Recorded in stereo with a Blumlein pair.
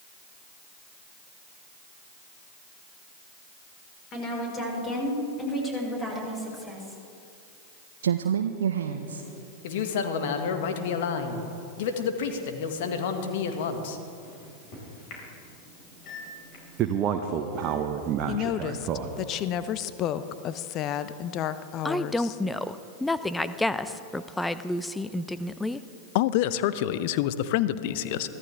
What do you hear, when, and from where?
4.1 s a woman speaking: 30° left, 4.5 m; by 7.0 s 10° left, 6.5 m
8.0 s a woman speaking: 65° right, 0.7 m
9.6 s a man speaking: 55° left, 1.9 m
14.2 s a microwave: 40° left, 5 m
16.8 s a man speaking: 35° right, 1.0 m
18.3 s a woman speaking: 35° left, 0.8 m
21.9 s a woman speaking: 5° left, 0.7 m
26.1 s a man speaking: 50° left, 0.7 m